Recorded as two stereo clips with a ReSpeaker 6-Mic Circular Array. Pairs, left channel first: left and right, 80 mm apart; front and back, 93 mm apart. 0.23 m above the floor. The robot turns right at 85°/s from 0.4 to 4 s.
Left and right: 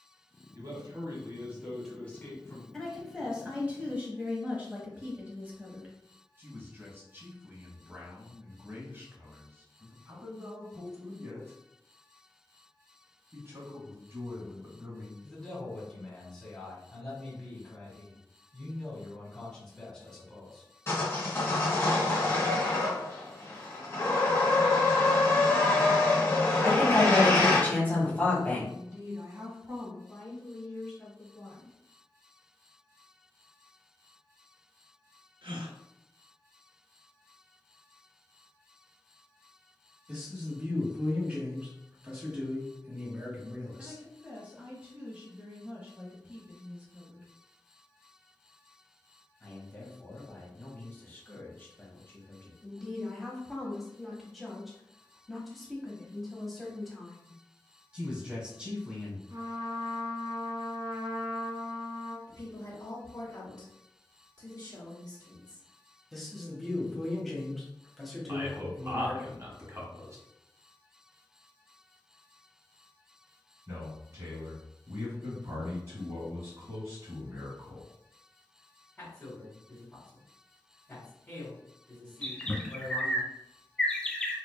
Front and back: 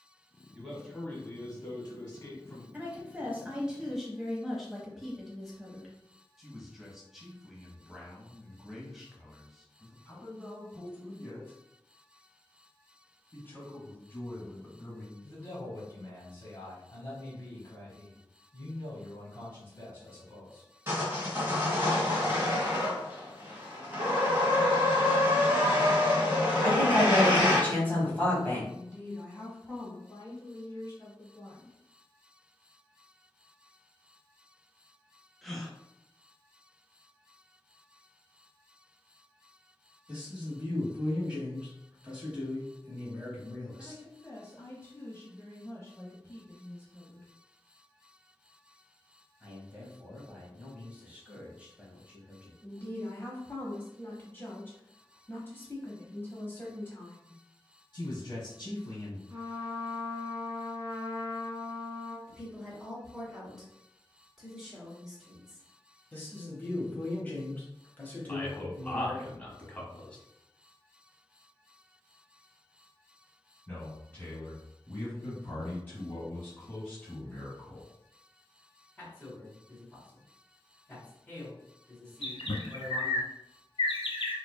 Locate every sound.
0.5 s a man speaking: 105° right, 1.2 m; by 2.6 s 75° left, 1.2 m
2.7 s a woman speaking: 160° left, 1.0 m; by 5.9 s 90° right, 1.0 m
6.4 s a man speaking: 95° right, 1.1 m
10.1 s a man speaking: 60° right, 1.9 m
15.2 s a man speaking: 25° left, 1.2 m
20.9 s sawing: 130° left, 1.5 m
26.6 s a woman speaking: 50° left, 1.3 m
28.7 s a woman speaking: 65° right, 1.6 m
30.1 s a woman speaking: 20° left, 1.2 m
35.4 s a gasp: 85° right, 0.6 m
40.1 s a man speaking: 120° right, 1.4 m
43.8 s a woman speaking: 35° right, 1.7 m
49.4 s a man speaking: 120° left, 1.1 m
52.6 s a woman speaking: 5° right, 1.0 m
57.9 s a man speaking: 20° right, 1.2 m
59.3 s a trumpet: 120° right, 0.9 m
62.3 s a woman speaking: 100° left, 1.8 m
66.1 s a man speaking: straight ahead, 1.0 m
68.3 s a man speaking: 70° right, 1.2 m
73.7 s a man speaking: 60° right, 1.8 m
79.0 s a man speaking: 55° left, 1.8 m
82.2 s a bird: 15° left, 0.6 m